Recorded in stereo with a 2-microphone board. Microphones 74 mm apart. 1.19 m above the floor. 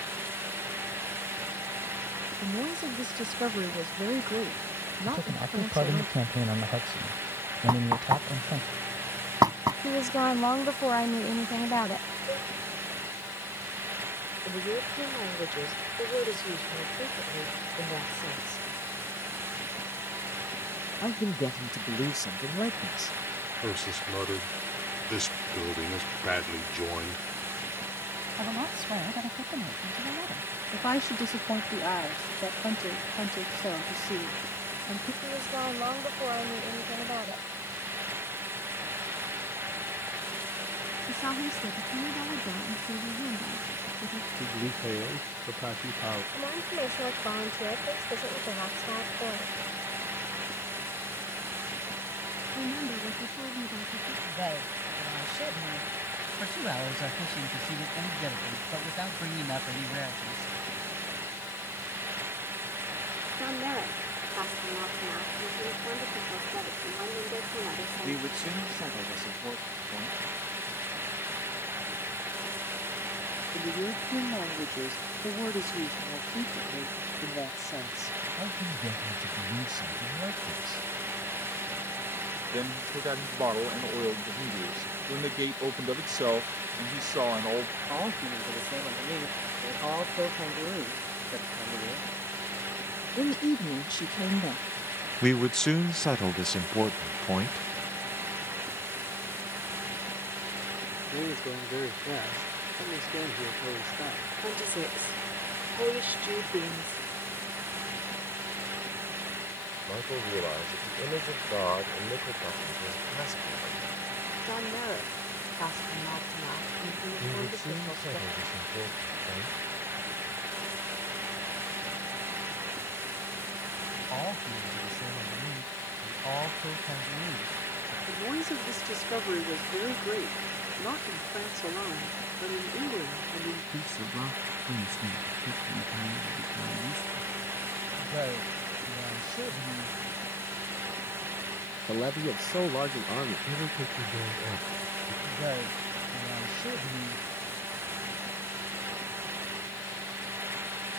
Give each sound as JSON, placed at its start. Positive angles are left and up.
{"t": 2.4, "sound": "a woman speaking", "side_deg": -80}
{"t": 5.1, "sound": "a man speaking", "side_deg": -85}
{"t": 7.7, "sound": "knocking", "side_deg": -50}
{"t": 9.8, "sound": "a woman speaking", "side_deg": 45}
{"t": 12.3, "sound": "a cowbell", "side_deg": 75}
{"t": 14.4, "sound": "a woman speaking", "side_deg": 85}
{"t": 21.0, "sound": "a man speaking", "side_deg": 50}
{"t": 23.6, "sound": "a man speaking", "side_deg": 5}
{"t": 28.4, "sound": "a woman speaking", "side_deg": -90}
{"t": 30.7, "sound": "a woman speaking", "side_deg": 45}
{"t": 35.2, "sound": "a woman speaking", "side_deg": -75}
{"t": 41.0, "sound": "a woman speaking", "side_deg": 35}
{"t": 44.4, "sound": "a man speaking", "side_deg": 0}
{"t": 46.3, "sound": "a woman speaking", "side_deg": 35}
{"t": 52.5, "sound": "a woman speaking", "side_deg": 25}
{"t": 54.2, "sound": "a woman speaking", "side_deg": -5}
{"t": 56.4, "sound": "a man speaking", "side_deg": 10}
{"t": 63.4, "sound": "a woman speaking", "side_deg": -30}
{"t": 68.0, "sound": "a man speaking", "side_deg": -15}
{"t": 73.5, "sound": "a woman speaking", "side_deg": 45}
{"t": 78.4, "sound": "a man speaking", "side_deg": -70}
{"t": 82.5, "sound": "a man speaking", "side_deg": -60}
{"t": 87.9, "sound": "a man speaking", "side_deg": -20}
{"t": 93.2, "sound": "a woman speaking", "side_deg": 75}
{"t": 95.2, "sound": "a man speaking", "side_deg": 10}
{"t": 101.1, "sound": "a man speaking", "side_deg": 50}
{"t": 104.4, "sound": "a woman speaking", "side_deg": -25}
{"t": 109.9, "sound": "a man speaking", "side_deg": 45}
{"t": 114.5, "sound": "a woman speaking", "side_deg": 60}
{"t": 117.2, "sound": "a man speaking", "side_deg": -55}
{"t": 124.1, "sound": "a man speaking", "side_deg": 60}
{"t": 128.1, "sound": "a woman speaking", "side_deg": 45}
{"t": 133.7, "sound": "a man speaking", "side_deg": -35}
{"t": 138.0, "sound": "a woman speaking", "side_deg": -65}
{"t": 141.9, "sound": "a man speaking", "side_deg": 55}
{"t": 143.5, "sound": "a man speaking", "side_deg": -20}
{"t": 145.2, "sound": "a woman speaking", "side_deg": -85}